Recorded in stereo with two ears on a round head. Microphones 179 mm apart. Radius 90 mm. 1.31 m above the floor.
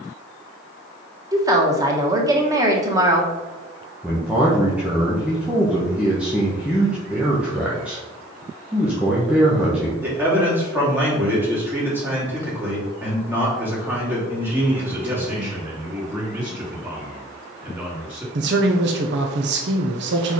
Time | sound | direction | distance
1.3 | a woman speaking | 20° right (ahead or behind) | 1.2 m
4.0 | a man speaking | 5° right (ahead or behind) | 1.2 m
10.0 | a man speaking | 10° right (ahead or behind) | 3.5 m
14.5 | a man speaking | 10° right (ahead or behind) | 1.8 m
18.4 | a man speaking | 60° right (ahead or behind) | 0.8 m